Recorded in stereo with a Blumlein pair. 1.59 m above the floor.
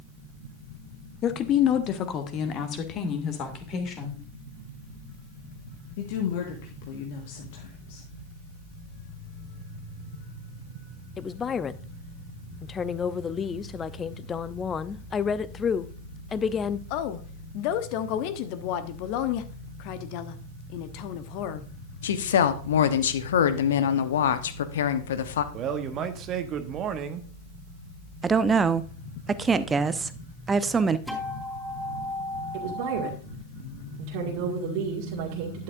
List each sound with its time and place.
1.2 s a woman speaking: 30° left, 1.0 m; by 4.2 s 35° left, 2.5 m
6.0 s a woman speaking: 50° left, 1.5 m
11.2 s a woman speaking: 20° left, 0.6 m
16.9 s a woman speaking: 45° left, 0.9 m
22.0 s a woman speaking: 60° left, 0.9 m
25.5 s a man speaking: 30° right, 1.1 m
28.2 s a woman speaking: 15° right, 0.7 m
31.1 s a guitar: straight ahead, 4.5 m
32.5 s a woman speaking: 45° right, 1.9 m